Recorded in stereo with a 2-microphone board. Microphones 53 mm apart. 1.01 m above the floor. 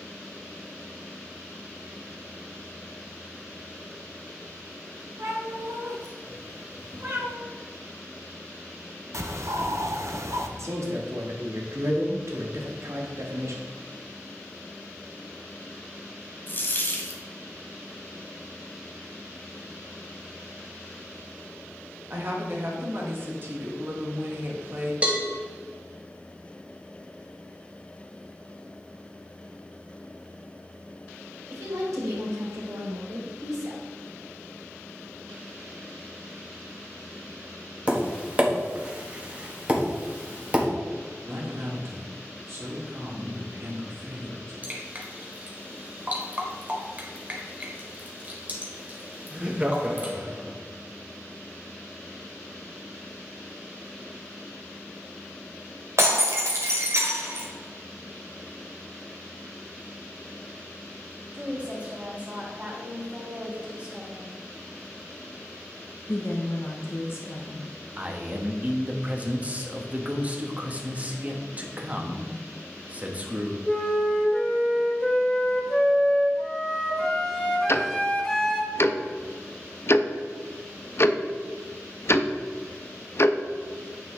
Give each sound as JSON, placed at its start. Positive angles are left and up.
{"t": 5.2, "sound": "a cat meowing", "side_deg": -70, "distance_m": 2.5}
{"t": 9.1, "sound": "a bird", "side_deg": -65, "distance_m": 0.7}
{"t": 10.6, "sound": "a man speaking", "side_deg": -65, "distance_m": 1.6}
{"t": 16.5, "sound": "a dropped coin", "side_deg": 40, "distance_m": 1.4}
{"t": 22.1, "sound": "a woman speaking", "side_deg": -40, "distance_m": 1.8}
{"t": 25.0, "sound": "a cowbell", "side_deg": -20, "distance_m": 1.5}
{"t": 31.5, "sound": "a woman speaking", "side_deg": -75, "distance_m": 3.0}
{"t": 37.9, "sound": "tapping", "side_deg": -25, "distance_m": 1.4}
{"t": 41.2, "sound": "a man speaking", "side_deg": -55, "distance_m": 2.5}
{"t": 44.6, "sound": "dripping", "side_deg": -30, "distance_m": 1.4}
{"t": 49.3, "sound": "laughter", "side_deg": -20, "distance_m": 1.3}
{"t": 56.0, "sound": "breaking glass", "side_deg": -60, "distance_m": 1.8}
{"t": 61.3, "sound": "a woman speaking", "side_deg": -25, "distance_m": 2.5}
{"t": 66.1, "sound": "a woman speaking", "side_deg": 50, "distance_m": 0.9}
{"t": 68.0, "sound": "a man speaking", "side_deg": -30, "distance_m": 1.1}
{"t": 73.7, "sound": "a flute", "side_deg": 15, "distance_m": 1.2}
{"t": 77.7, "sound": "ticking", "side_deg": 50, "distance_m": 0.6}